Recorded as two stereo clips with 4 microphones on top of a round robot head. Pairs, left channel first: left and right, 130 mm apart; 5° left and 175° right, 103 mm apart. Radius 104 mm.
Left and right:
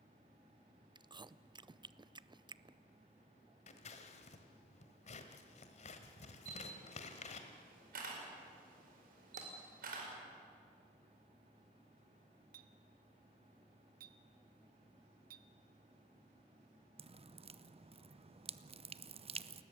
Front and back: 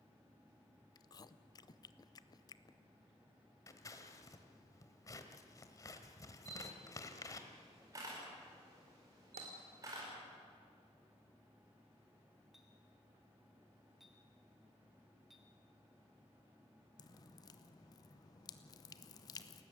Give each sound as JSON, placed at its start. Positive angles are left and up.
{"t": 0.9, "sound": "chewing", "azimuth_deg": -40, "distance_m": 0.6}
{"t": 3.7, "sound": "scissors", "azimuth_deg": 60, "distance_m": 1.7}
{"t": 6.5, "sound": "a camera shutter", "azimuth_deg": -105, "distance_m": 5.0}
{"t": 9.4, "sound": "tapping", "azimuth_deg": -135, "distance_m": 2.0}
{"t": 12.5, "sound": "a clink", "azimuth_deg": -85, "distance_m": 0.8}
{"t": 17.0, "sound": "dripping", "azimuth_deg": -50, "distance_m": 0.7}